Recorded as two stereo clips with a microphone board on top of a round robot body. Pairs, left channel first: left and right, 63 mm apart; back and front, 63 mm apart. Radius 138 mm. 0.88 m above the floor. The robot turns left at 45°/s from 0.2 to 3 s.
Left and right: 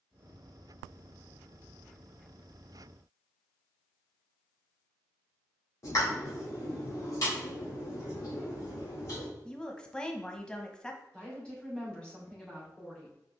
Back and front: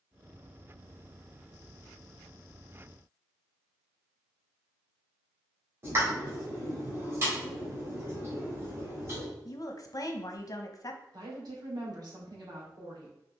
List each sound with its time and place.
5.8 s a pop: 55° left, 2.5 m
9.4 s a woman speaking: 165° left, 1.1 m
11.1 s a woman speaking: 15° left, 3 m